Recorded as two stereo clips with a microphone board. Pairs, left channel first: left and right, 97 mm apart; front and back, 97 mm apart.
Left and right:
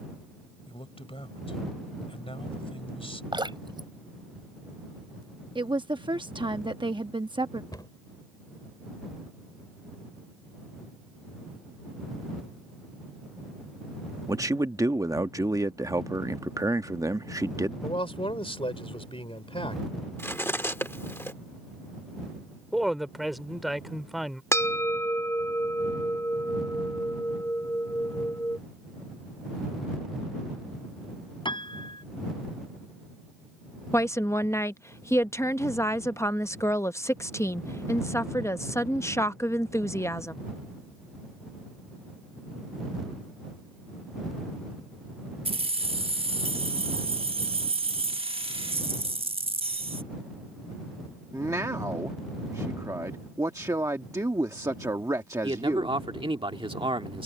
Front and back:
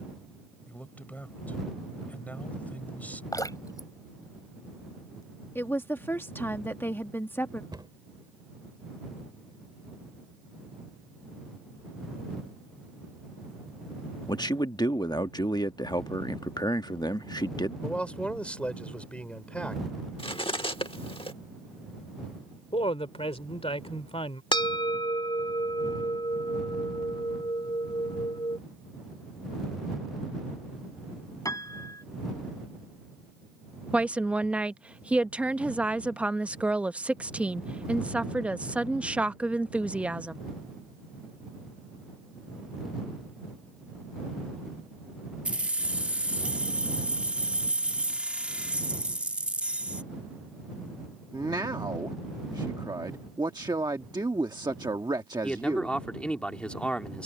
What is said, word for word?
He looked about, and now things... It was the first time that they had been separate. What she would do without Juliet to help her in preparing for them, she did. Whilst one of the sledges was being unpacked. For the present, I confine... Twice in one night, he had turned his eyes upon this girl of sixteen and suffered a sudden shock of enthusiasm. Now, she cried, what shall I do with such a wretch as you? He had never offered anybody his arm in his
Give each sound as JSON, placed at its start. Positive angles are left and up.
{"t": 0.7, "sound": "a man speaking", "azimuth_deg": 75}
{"t": 3.3, "sound": "dripping", "azimuth_deg": -50}
{"t": 5.5, "sound": "a woman speaking", "azimuth_deg": -65}
{"t": 7.7, "sound": "a cupboard door", "azimuth_deg": 135}
{"t": 14.3, "sound": "a man speaking", "azimuth_deg": -40}
{"t": 17.8, "sound": "a man speaking", "azimuth_deg": 75}
{"t": 20.2, "sound": "cutlery clinking", "azimuth_deg": 25}
{"t": 22.7, "sound": "a woman speaking", "azimuth_deg": 0}
{"t": 24.5, "sound": "a bell", "azimuth_deg": 30}
{"t": 31.4, "sound": "a piano", "azimuth_deg": 55}
{"t": 33.9, "sound": "a woman speaking", "azimuth_deg": 115}
{"t": 45.5, "sound": "keys jangling", "azimuth_deg": -105}
{"t": 51.3, "sound": "a man speaking", "azimuth_deg": -140}
{"t": 55.4, "sound": "a man speaking", "azimuth_deg": -80}